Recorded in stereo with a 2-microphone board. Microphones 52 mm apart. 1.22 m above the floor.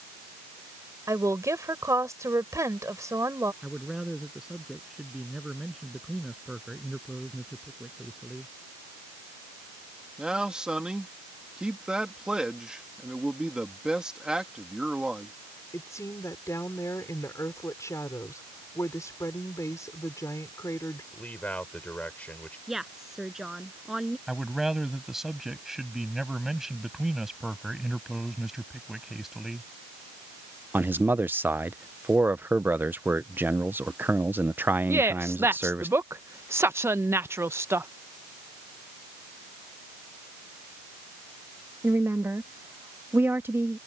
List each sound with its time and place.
1.1 s a woman speaking: 85° right
3.6 s a man speaking: 15° right (ahead or behind)
10.2 s a man speaking: 15° right (ahead or behind)
15.7 s a woman speaking: 85° left
21.1 s a man speaking: 25° left (ahead or behind)
22.7 s a woman speaking: 10° right (ahead or behind)
24.3 s a man speaking: 10° right (ahead or behind)
30.7 s a man speaking: 40° right (ahead or behind)
34.9 s a woman speaking: 55° right (ahead or behind)
41.8 s a woman speaking: 50° right (ahead or behind)